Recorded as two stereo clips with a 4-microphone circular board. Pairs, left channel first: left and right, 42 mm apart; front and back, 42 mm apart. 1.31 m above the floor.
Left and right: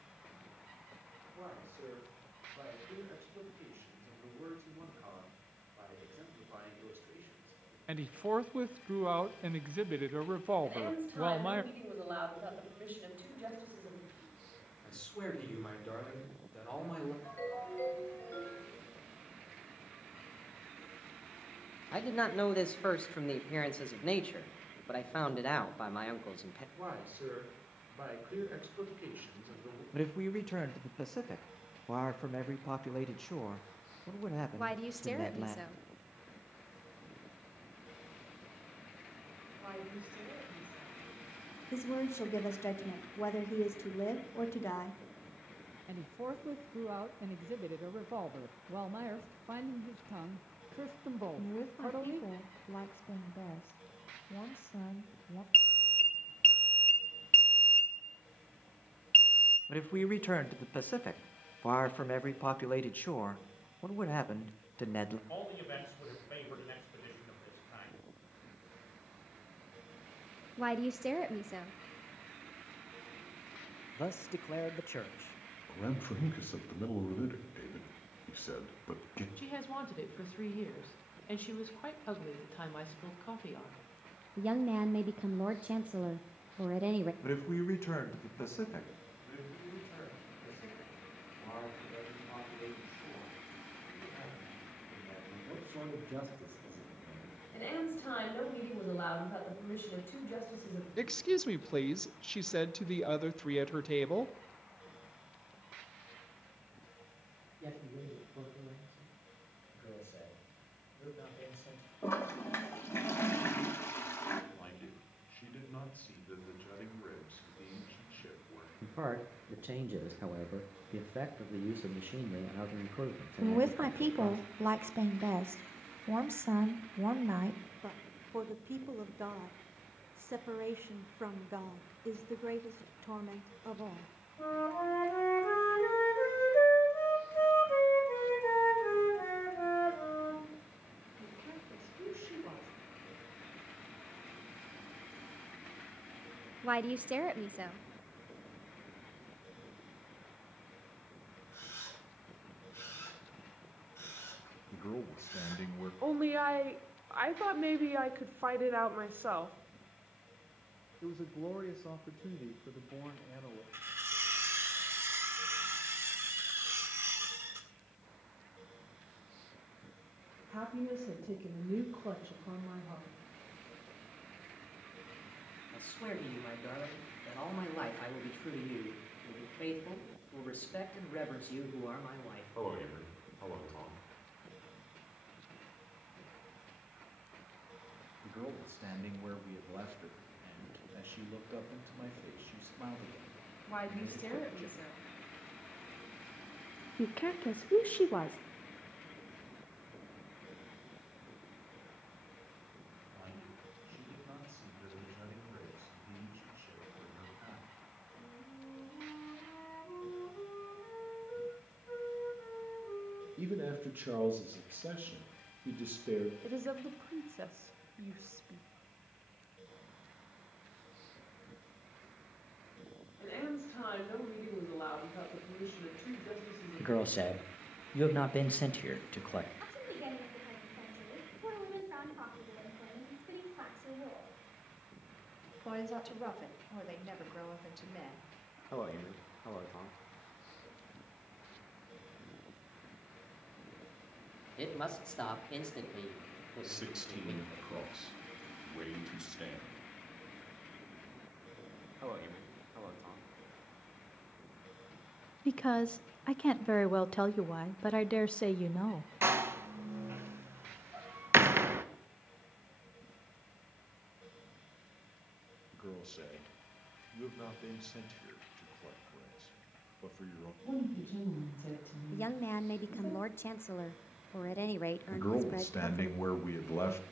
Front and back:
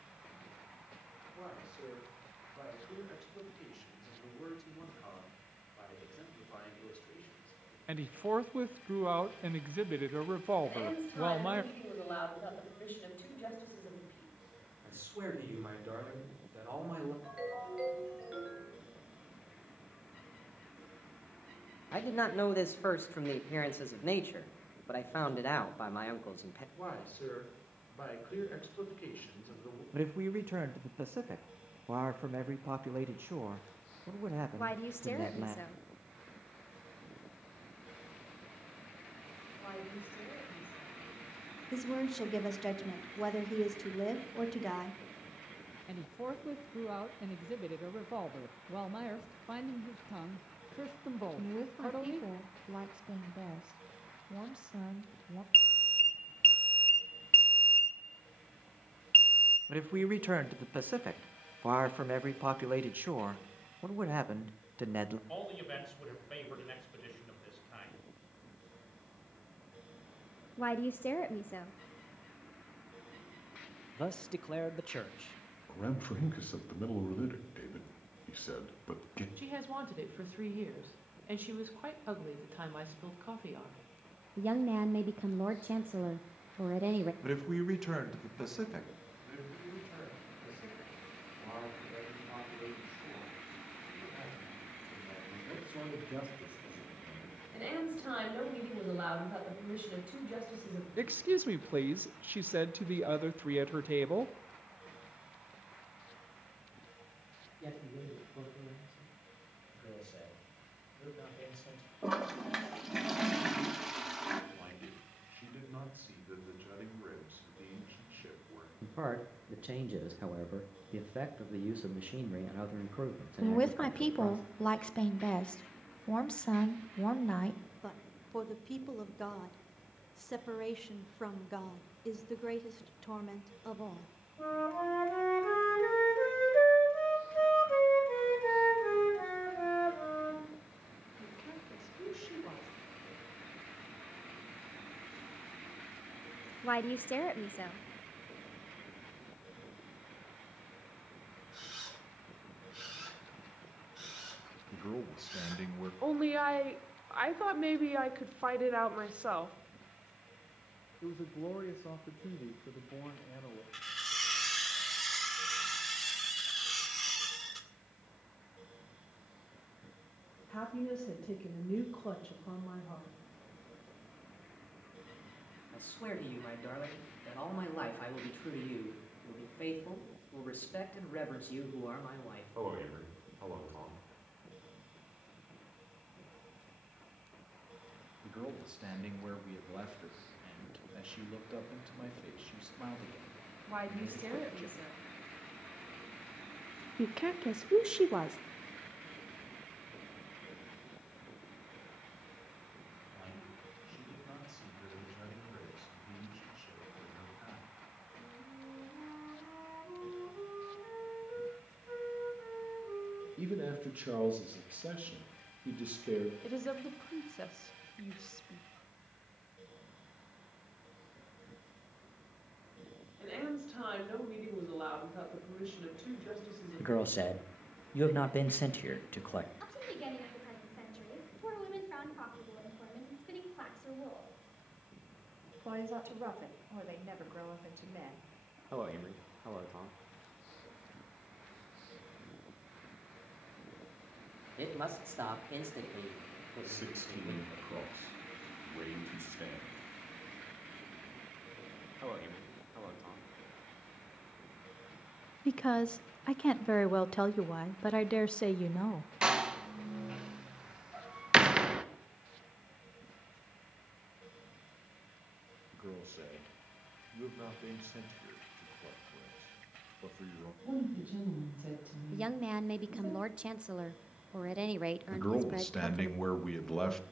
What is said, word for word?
Why, sir, by a good interpretation of the words in one column, by exemplifying illustrations. And he forthwith drew out and exhibited a revolver, while my meeting was allowed without the permission of two justices of the peace. I swear to you, my darling, that all my life... I did not know this first from the appearances of nature, but I found it out by my uncle's impet. Why, sir, by clear explications of the... But if we return to the Pacific, far from every populated shore, what would happen? Why do you stare at me so? Why do you stare at me so? His words shall give us judgment, whether he is to live or to die. And he forthwith drew out and exhibited a revolver, while Myers, finding his tongue, cursed them both. And with my people likes being best. One son, one... But if we return to the Pacific, far from every populated shore, what would happen to Ned? All the events would have favored an expedition of this kind. Why do you stare at me so? Thus declared the church. Around Phrynichus at the middle of the River, David, he said, but... She has wanted it for three years, and she was quite ugly the time I spilled coffee on her. The young man may become Lord Chancellor, or at any rate... But if we return to the Pacific... But if we return to the Pacific, far from every populated shore, what would happen to Ned? What sort of justice is it, Mary? In Anne's time, no meeting was allowed without the permission of two justices of... Excuse me, please, she said to the other three at her table. Yet he waited for her answer. The girl said, "Live not the instant." Blinded, she did not see that the jutting ribs of the ancient ship were... In part, it changes, however, the effect of the use of machinery and other improvements. And with my people, like Spain best, warm sun, warm night. But for the people of God, separation from God is the greatest torment of all. Be careful who she was. Why do you stare at me so? The girl was standing where... Only I... I thought maybe I could fight it out myself. It was a glorious opportunity for the born analyst. Happiness had taken a new clutch upon my heart. I swear to you, my darling, that all my life I will be true to you, will be faithful, will respect and reverence you who are my wife. Hello, Avery. Hello, Tom. The girl was standing where we had left her, and as she looked up into my face, she smiled again. Why do you stare at me so? Be careful who she was. Blinded, she did not see that the jutting ribs of the ancient ship were in her path. Even after Charles's accession, he despaired. It is of the princess you speak. In Anne's time, no meeting was allowed without the permission of two justices of... The girl said, "You have not been sent here to collect." Up to the beginning of the twentieth century, poor women found profitable employment in spinning flax or wool. Boys ought to rough it, or they never grow up into men. Hello, Avery. Hello, Tom. It must stop instantly. Sixteen across. Way to stand. Hello, Avery. Hello, Tom. Because I can't very well tell you why, but I dare say you know. The girl said, "You have not been sent here to collect rents, but for your own..." One of the gentlemen said to me, "The young man may become Lord Chancellor, or at any rate earn his bread." The girl was standing where we had left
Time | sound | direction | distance
1.3 | a man speaking | 115° right | 5.5 m
7.9 | a man speaking | 140° right | 0.6 m
10.6 | a woman speaking | 40° right | 7.5 m
14.8 | a man speaking | 155° left | 5 m
17.2 | a ringtone | 115° left | 9 m
21.9 | a man speaking | 30° left | 1.2 m
26.8 | a man speaking | 45° right | 4 m
29.9 | a man speaking | 170° left | 0.7 m
34.6 | a woman speaking | straight ahead | 1.2 m
39.6 | a woman speaking | 35° right | 6 m
41.7 | a woman speaking | 85° left | 1.6 m
45.9 | a man speaking | 110° right | 0.6 m
51.4 | a woman speaking | 115° left | 0.7 m
55.5 | an alarm | 40° left | 0.8 m
59.7 | a man speaking | 135° left | 0.9 m
65.3 | a man speaking | 80° left | 5 m
70.6 | a woman speaking | 10° right | 0.5 m
74.0 | a man speaking | 70° left | 0.7 m
75.7 | a man speaking | 50° left | 1.5 m
79.4 | a woman speaking | 140° left | 2 m
84.4 | a woman speaking | 145° right | 0.6 m
87.2 | a man speaking | 100° left | 1.5 m
89.2 | a man speaking | 120° left | 9.5 m
95.5 | a man speaking | 125° right | 3.5 m
97.5 | a woman speaking | 125° left | 7.5 m
101.0 | a woman speaking | 165° left | 0.6 m
107.6 | a man speaking | 110° right | 4 m
109.7 | a man speaking | 80° left | 6.5 m
112.0 | a toilet flushing | 100° left | 1.7 m
114.5 | a man speaking | 140° left | 3.5 m
118.8 | a man speaking | 130° right | 1.0 m
123.4 | a woman speaking | 65° right | 1.1 m
127.8 | a woman speaking | 80° right | 0.9 m
134.4 | a flute | 65° left | 6 m
141.2 | a woman speaking | 90° right | 6 m
146.6 | a woman speaking | 35° right | 0.5 m
151.5 | a camera shutter | 100° left | 8.5 m
154.7 | a man speaking | 95° left | 1.1 m
156.0 | a woman speaking | 125° right | 1.0 m
161.0 | a man speaking | 20° left | 1.1 m
163.7 | cutlery clinking | 85° right | 2 m
170.5 | a woman speaking | 65° right | 2.0 m
175.7 | a man speaking | 45° left | 3 m
182.6 | a man speaking | 150° left | 5 m
188.2 | a man speaking | 115° right | 2.5 m
193.7 | a woman speaking | 140° left | 2.5 m
197.0 | a woman speaking | 120° left | 0.6 m
203.1 | a man speaking | 100° right | 7.5 m
208.2 | a flute | 125° left | 8.5 m
213.4 | a man speaking | 130° right | 1.8 m
216.4 | a woman speaking | 70° right | 1.2 m
223.2 | a woman speaking | 110° left | 7.5 m
226.8 | a man speaking | 40° left | 1.2 m
229.6 | a woman speaking | 70° right | 3.5 m
235.7 | a woman speaking | 175° left | 2.5 m
238.7 | a man speaking | 120° left | 1.2 m
244.6 | a man speaking | 160° left | 2.5 m
246.6 | a man speaking | 165° right | 2.5 m
252.0 | a man speaking | 125° right | 1.7 m
255.4 | a woman speaking | 45° left | 0.5 m
259.2 | a door slam | 110° right | 0.8 m
265.7 | a man speaking | 165° left | 1.9 m
270.6 | a woman speaking | 130° left | 6.5 m
272.1 | a woman speaking | 115° left | 0.7 m
275.1 | a man speaking | 80° left | 1.5 m